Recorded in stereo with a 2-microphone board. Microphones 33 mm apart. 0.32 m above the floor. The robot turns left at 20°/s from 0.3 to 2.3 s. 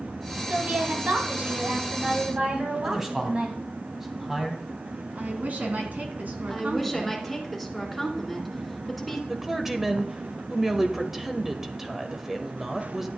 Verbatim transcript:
Sylvia had thought that you were asking Mother to buy her a watch for the money. Higher. I wish I might take this for a compliment. I wish I might take this for a compliment, but to be... The clergyman who merely pretended to tie the fatal knot was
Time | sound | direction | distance
0.5 | a woman speaking | 90° right | 3 m
2.8 | a man speaking | 10° right (ahead or behind) | 2.5 m
5.2 | a woman speaking | 55° right (ahead or behind) | 2.5 m
6.5 | a woman speaking | centre (ahead or behind) | 3 m
9.3 | a woman speaking | 10° right (ahead or behind) | 1.1 m